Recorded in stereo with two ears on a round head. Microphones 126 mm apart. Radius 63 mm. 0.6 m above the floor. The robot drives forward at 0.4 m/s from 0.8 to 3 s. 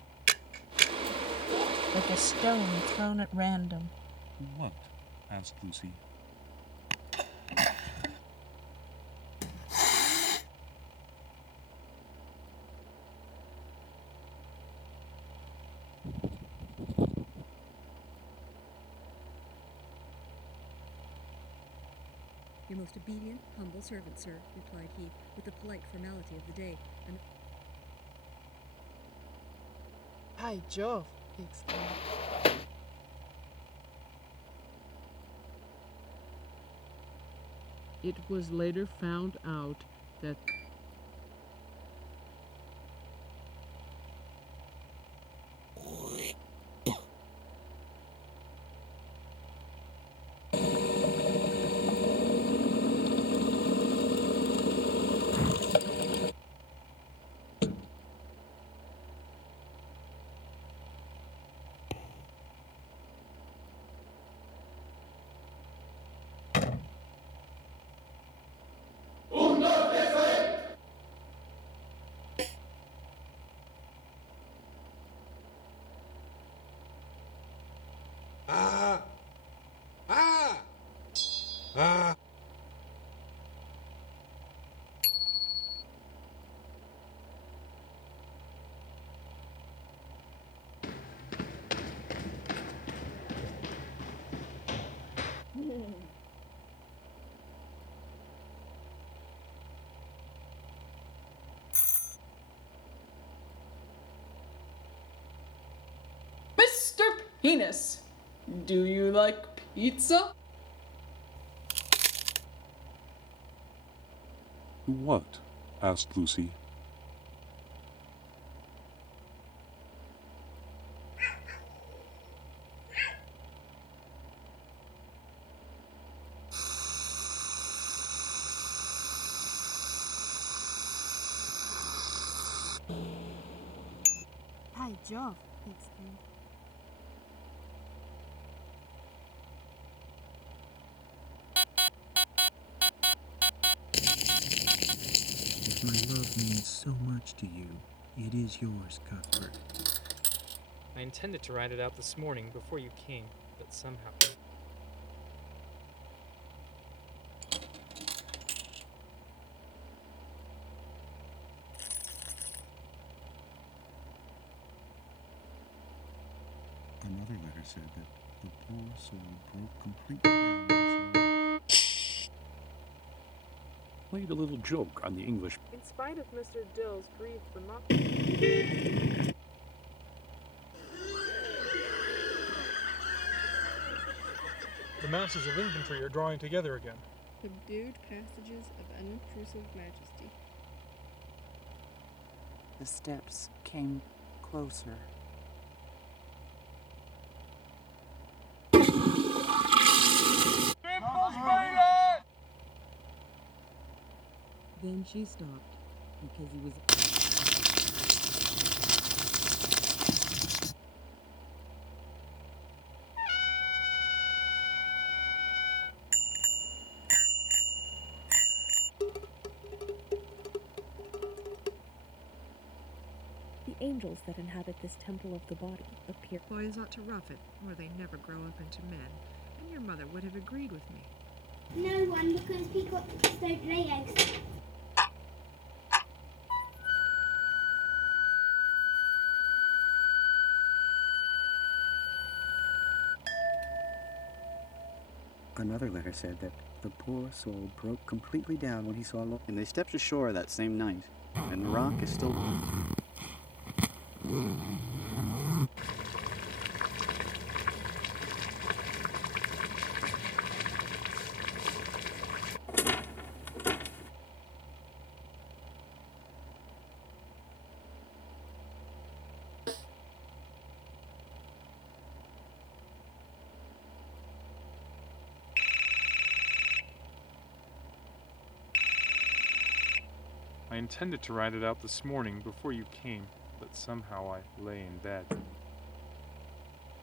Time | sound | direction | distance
0.3 | a camera shutter | 65° right (ahead or behind) | ?
1.9 | a woman speaking | 35° right (ahead or behind) | ?
4.4 | a man speaking | 70° right (ahead or behind) | ?
6.9 | a sneeze | 50° right (ahead or behind) | ?
9.4 | a hiss | 80° left | ?
16.0 | breathing | 45° right (ahead or behind) | ?
22.7 | a woman speaking | 80° left | ?
30.4 | a woman speaking | 5° right (ahead or behind) | ?
31.7 | a sliding door | 40° left (ahead or behind) | ?
38.0 | a woman speaking | centre (ahead or behind) | ?
40.5 | a piano | 80° right | ?
45.8 | throat clearing | 40° right (ahead or behind) | ?
50.5 | a drill | 75° left (ahead or behind) | ?
55.3 | a thud | 20° left (ahead or behind) | ?
57.6 | a thud | 75° left (ahead or behind) | ?
61.9 | a thud | 50° left (ahead or behind) | ?
66.5 | a door slam | 60° left (ahead or behind) | ?
69.3 | a shout | 25° right (ahead or behind) | ?
72.4 | a snare drum | 45° right (ahead or behind) | ?
78.5 | a scream | 60° left (ahead or behind) | ?
81.2 | a bell | 60° right (ahead or behind) | ?
85.0 | a bicycle bell | 80° left | ?
90.8 | footsteps | 65° left (ahead or behind) | ?
95.5 | laughter | 30° left (ahead or behind) | ?
101.7 | a doorbell | 15° left (ahead or behind) | ?
106.6 | a shout | 30° left (ahead or behind) | ?
111.4 | a crack | 45° right (ahead or behind) | ?
114.9 | a man speaking | 30° right (ahead or behind) | ?
121.2 | an explosion | 65° left (ahead or behind) | ?
126.5 | frying | 30° right (ahead or behind) | ?
132.9 | a bicycle bell | 50° left (ahead or behind) | ?
134.7 | a woman speaking | 15° left (ahead or behind) | ?
141.6 | an alarm | 10° right (ahead or behind) | ?
143.9 | crumpling | 40° left (ahead or behind) | ?
145.7 | a man speaking | 80° left | ?
149.2 | a dropped coin | 85° right | ?
150.9 | a man speaking | 50° right (ahead or behind) | ?
154.2 | a snare drum | 55° right (ahead or behind) | ?
157.4 | a dropped coin | 40° right (ahead or behind) | ?
161.7 | keys jangling | 15° left (ahead or behind) | ?
167.0 | a man speaking | 55° left (ahead or behind) | ?
170.2 | a piano | 75° right (ahead or behind) | ?
171.7 | breaking glass | 35° left (ahead or behind) | ?
174.1 | a man speaking | 15° right (ahead or behind) | ?
175.7 | a woman speaking | 15° left (ahead or behind) | ?
177.9 | a car horn | 85° left | ?
180.7 | laughter | 55° left (ahead or behind) | ?
185.0 | a man speaking | 10° left (ahead or behind) | ?
187.4 | a woman speaking | 70° left (ahead or behind) | ?
192.8 | a woman speaking | 20° left (ahead or behind) | ?
198.7 | a toilet flushing | 35° right (ahead or behind) | ?
200.8 | a shout | 5° left (ahead or behind) | ?
204.8 | a woman speaking | 40° right (ahead or behind) | ?
206.9 | crumpling | 5° right (ahead or behind) | ?
210.1 | writing | 25° left (ahead or behind) | ?
213.2 | a trumpet | 50° left (ahead or behind) | ?
216.1 | a bicycle bell | 15° right (ahead or behind) | ?
219.0 | dishes clattering | 35° left (ahead or behind) | ?
223.7 | a woman speaking | 15° left (ahead or behind) | ?
226.5 | a woman speaking | 75° right (ahead or behind) | ?
231.7 | a child speaking | 45° right (ahead or behind) | ?
235.0 | ticking | 20° left (ahead or behind) | ?
236.5 | a flute | 40° left (ahead or behind) | ?
243.3 | a chime | 60° right (ahead or behind) | ?
245.6 | a man speaking | 15° left (ahead or behind) | ?
249.5 | a man speaking | 20° left (ahead or behind) | ?
251.3 | a zipper | 10° right (ahead or behind) | ?
255.8 | boiling | 65° left (ahead or behind) | ?
262.7 | a rattle | 15° left (ahead or behind) | ?
269.7 | a snare drum | 65° right (ahead or behind) | ?
275.6 | a phone ringing | 60° left (ahead or behind) | ?
280.7 | a man speaking | 10° left (ahead or behind) | ?
285.3 | a thud | 10° right (ahead or behind) | ?